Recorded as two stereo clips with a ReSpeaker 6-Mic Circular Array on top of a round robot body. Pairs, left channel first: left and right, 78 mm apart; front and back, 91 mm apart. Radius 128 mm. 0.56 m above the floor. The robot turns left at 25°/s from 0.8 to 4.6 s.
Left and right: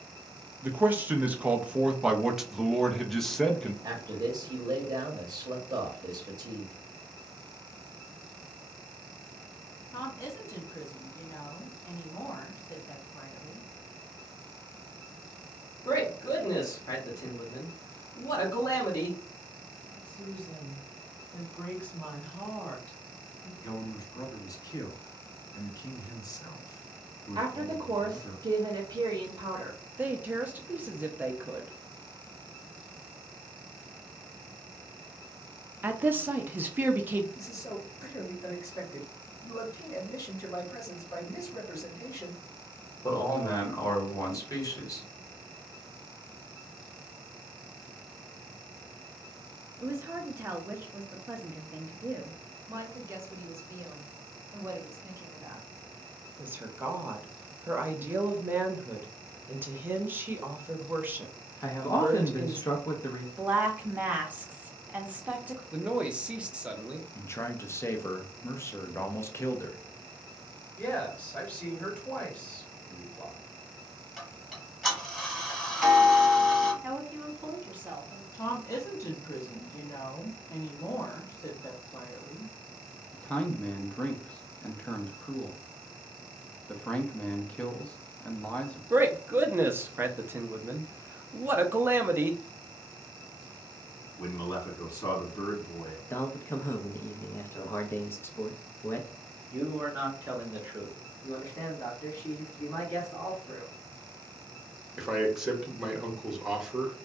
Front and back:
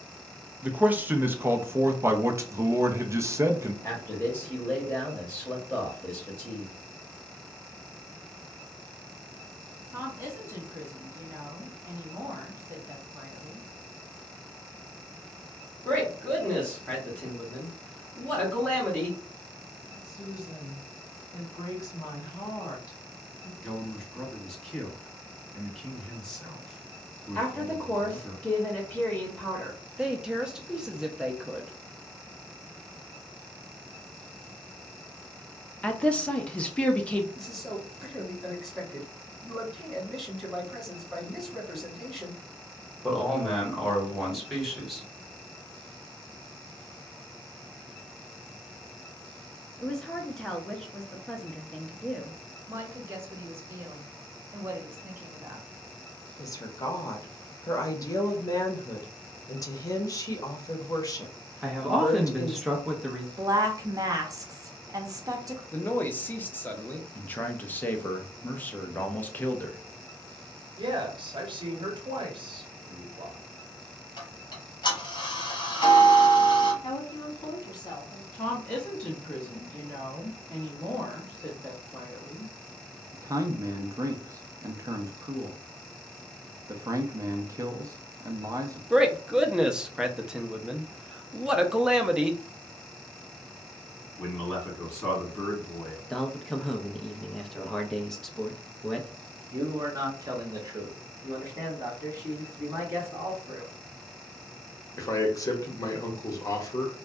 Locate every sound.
0.6 s a man speaking: 125° right, 0.6 m; by 3.7 s 160° left, 0.6 m
3.8 s a man speaking: 60° right, 0.9 m; by 6.8 s 80° right, 0.9 m
9.9 s a woman speaking: 130° left, 1.3 m
15.8 s a man speaking: 70° left, 1.2 m
19.9 s a woman speaking: 25° left, 1.3 m
23.6 s a man speaking: 80° left, 1.8 m
27.4 s a woman speaking: 80° right, 0.8 m
30.0 s a woman speaking: 110° right, 0.6 m
35.8 s a woman speaking: 60° right, 0.6 m
37.4 s a man speaking: 85° left, 1.6 m
43.0 s a man speaking: 90° left, 1.4 m
49.8 s a woman speaking: 75° right, 0.6 m
52.7 s a woman speaking: 130° right, 1.0 m
56.4 s a woman speaking: 30° right, 0.8 m
61.6 s a man speaking: 90° left, 0.8 m
63.4 s a woman speaking: 150° right, 0.8 m
65.7 s a man speaking: 35° right, 0.7 m
67.2 s a man speaking: 60° left, 0.7 m
70.8 s a man speaking: 165° left, 1.2 m
74.2 s ticking: straight ahead, 1.4 m
76.8 s a woman speaking: 20° right, 1.1 m
78.3 s a woman speaking: 70° left, 0.9 m
83.1 s a man speaking: 155° left, 0.7 m
88.9 s a man speaking: 110° right, 0.6 m
94.2 s a man speaking: 60° left, 1.5 m
96.1 s a man speaking: 85° left, 0.7 m
99.5 s a man speaking: 150° right, 0.9 m
101.2 s a man speaking: 135° left, 1.6 m
105.0 s a man speaking: 10° right, 0.9 m